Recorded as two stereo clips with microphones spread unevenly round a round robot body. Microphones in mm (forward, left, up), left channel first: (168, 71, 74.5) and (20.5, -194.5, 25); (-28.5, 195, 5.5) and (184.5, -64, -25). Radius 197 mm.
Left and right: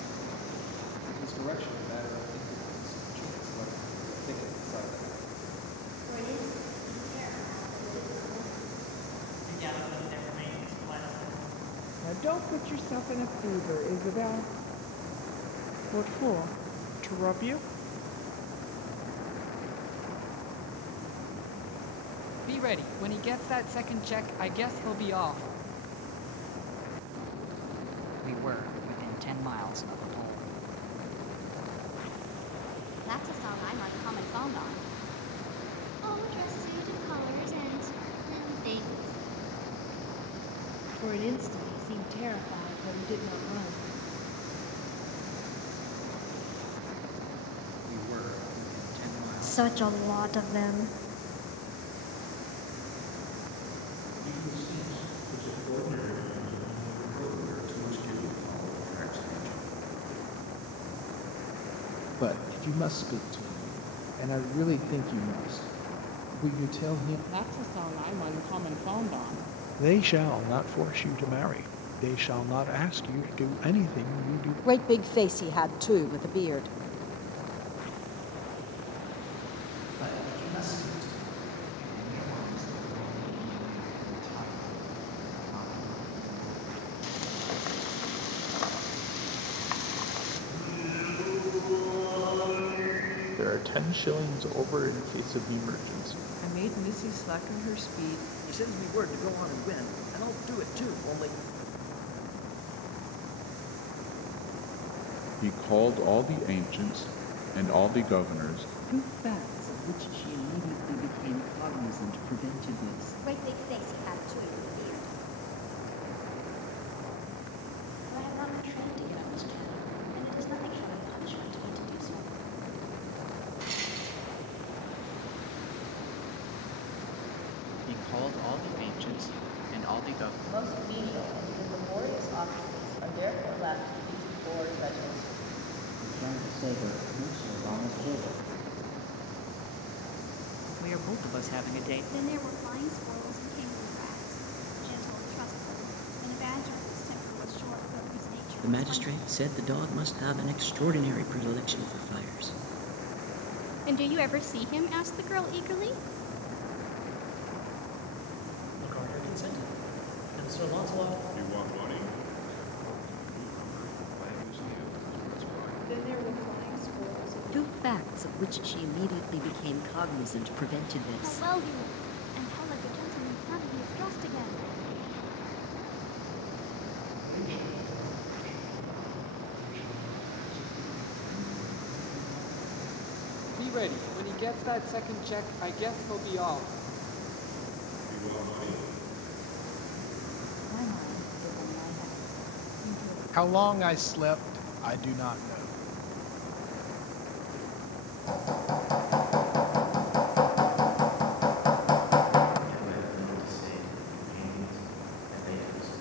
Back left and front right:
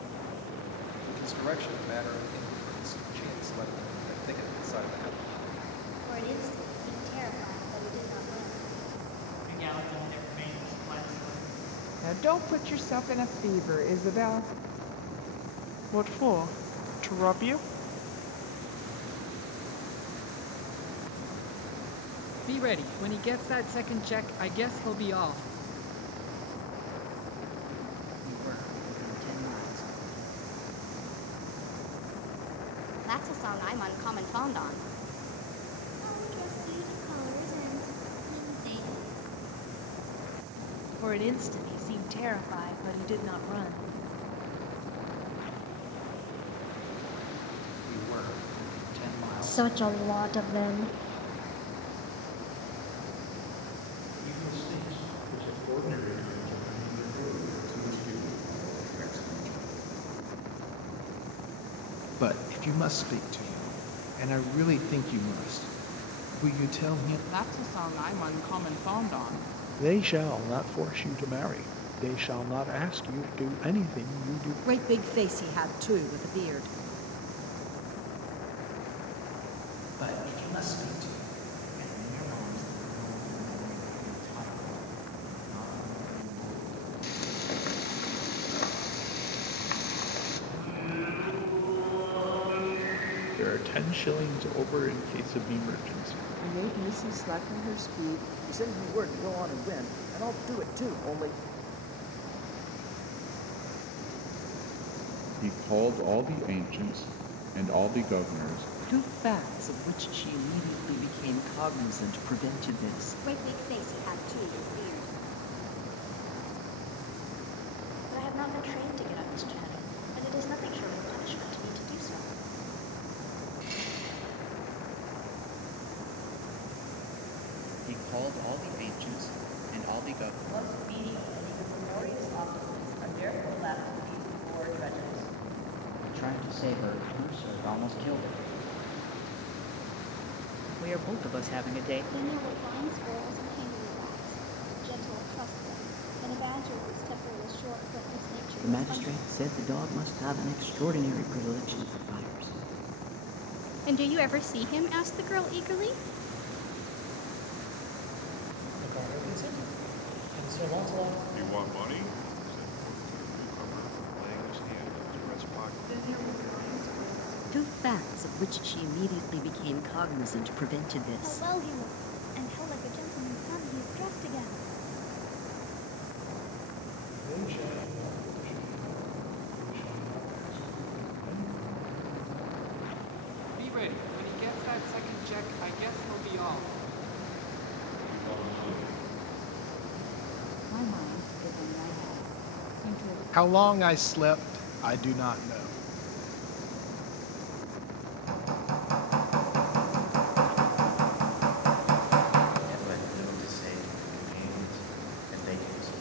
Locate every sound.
1.1 s a man speaking: 140° left, 2 m
6.1 s a woman speaking: 170° left, 4.5 m
9.5 s a man speaking: 90° left, 6.5 m
12.0 s a woman speaking: 135° left, 0.6 m
15.9 s a woman speaking: 120° left, 0.5 m
22.5 s a man speaking: 75° left, 0.8 m
28.2 s a man speaking: 105° right, 0.7 m
33.0 s a woman speaking: 100° left, 1.3 m
36.0 s a woman speaking: 100° right, 1.5 m
41.0 s a woman speaking: 135° left, 1.6 m
47.9 s a man speaking: 175° right, 1.7 m
49.4 s a woman speaking: 50° left, 1.3 m
54.2 s a man speaking: 115° left, 3.5 m
57.1 s a man speaking: 10° left, 6 m
62.2 s a man speaking: 140° left, 0.7 m
67.3 s a woman speaking: straight behind, 0.7 m
69.8 s a man speaking: 35° left, 0.6 m
74.7 s a woman speaking: 20° right, 0.7 m
80.0 s a man speaking: 105° left, 7 m
82.0 s a man speaking: 95° right, 6.5 m
87.0 s frying: 65° left, 1.9 m
90.5 s singing: 15° right, 8.5 m
93.4 s a man speaking: 170° right, 0.9 m
96.4 s a woman speaking: 25° left, 1.7 m
98.5 s a man speaking: 25° left, 1.5 m
105.4 s a man speaking: 5° left, 0.8 m
108.9 s a woman speaking: 130° left, 1.0 m
113.2 s a woman speaking: 85° left, 2 m
118.1 s a woman speaking: 110° left, 2.5 m
123.6 s a rattle: 120° right, 4 m
127.9 s a man speaking: 10° left, 1.6 m
130.4 s a woman speaking: 40° right, 4.5 m
136.0 s a man speaking: 170° left, 1.4 m
140.8 s a man speaking: 35° left, 1.2 m
142.1 s a woman speaking: 25° left, 2.5 m
148.6 s a man speaking: 130° right, 1.0 m
153.9 s a woman speaking: 90° left, 0.7 m
158.8 s a man speaking: 15° left, 4.5 m
161.3 s a man speaking: 120° left, 1.9 m
165.9 s a woman speaking: 5° right, 4.5 m
167.5 s a woman speaking: 90° left, 0.6 m
171.2 s a woman speaking: 65° left, 0.6 m
177.2 s a man speaking: 155° right, 4 m
183.6 s a man speaking: 15° right, 2 m
188.1 s a man speaking: 65° right, 10 m
190.7 s a woman speaking: 90° left, 1.6 m
193.3 s a man speaking: 90° left, 0.5 m
198.3 s hammering: 10° right, 1.3 m
202.7 s a man speaking: 115° left, 5.5 m